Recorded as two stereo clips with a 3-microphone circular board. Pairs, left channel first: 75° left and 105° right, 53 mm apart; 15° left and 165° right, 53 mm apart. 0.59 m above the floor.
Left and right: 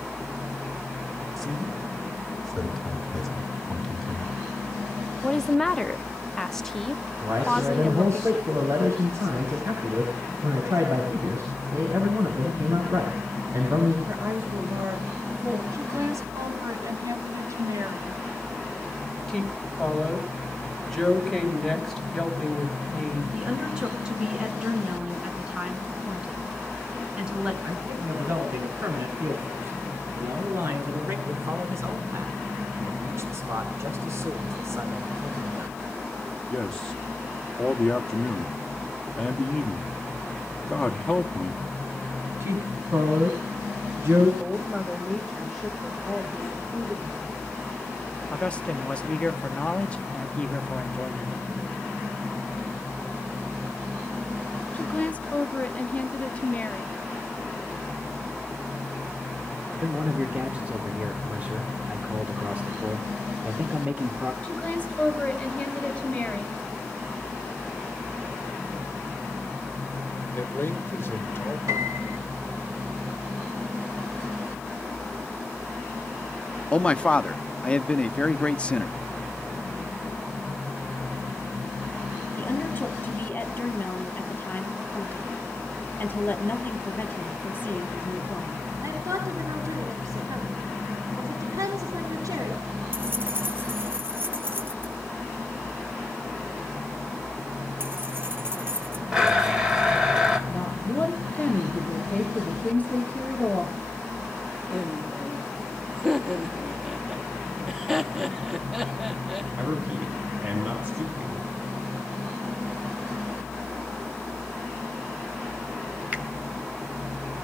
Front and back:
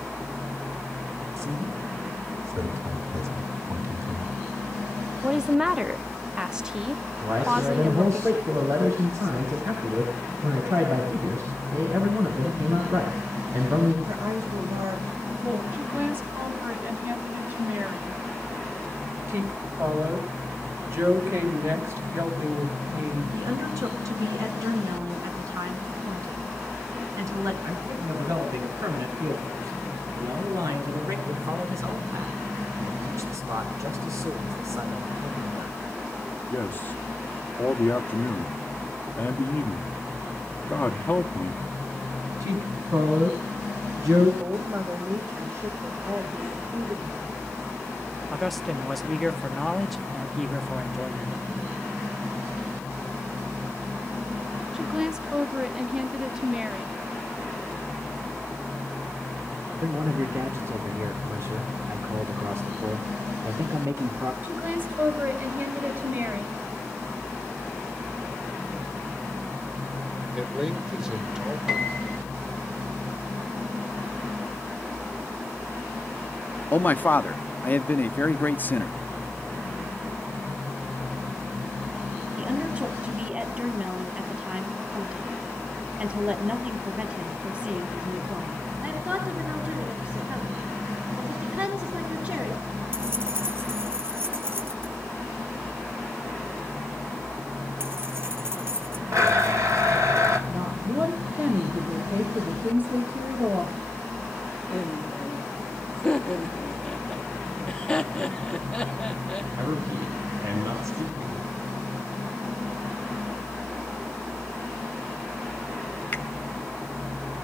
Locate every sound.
1.4 s a man speaking: 160° left, 4 m
5.2 s a woman speaking: 140° left, 0.6 m
7.2 s a man speaking: 140° right, 6.5 m
14.1 s a woman speaking: 155° right, 8 m
15.7 s a woman speaking: 115° right, 4 m
19.3 s a woman speaking: 155° left, 3.5 m
23.3 s a woman speaking: 175° right, 6 m
27.6 s a man speaking: 150° right, 8 m
31.3 s a man speaking: 140° right, 5.5 m
36.5 s a man speaking: 10° left, 0.8 m
42.4 s a woman speaking: 145° right, 6.5 m
44.4 s a woman speaking: 165° left, 3.5 m
48.3 s a man speaking: 100° left, 0.9 m
54.7 s a woman speaking: 120° left, 0.8 m
59.8 s a man speaking: 160° right, 1.8 m
64.4 s a woman speaking: 145° left, 7.5 m
70.3 s a man speaking: 115° left, 1.5 m
71.7 s a piano: 85° right, 2.5 m
76.7 s a man speaking: 25° left, 0.7 m
82.3 s a woman speaking: 130° left, 4 m
88.8 s a woman speaking: 110° right, 8.5 m
92.9 s keys jangling: 140° right, 0.8 m
99.1 s a blender: straight behind, 3.5 m
100.5 s a woman speaking: 135° left, 8.5 m
104.7 s laughter: 30° right, 1.3 m
109.6 s a man speaking: 165° right, 5.5 m
116.1 s a finger snap: 45° right, 1.9 m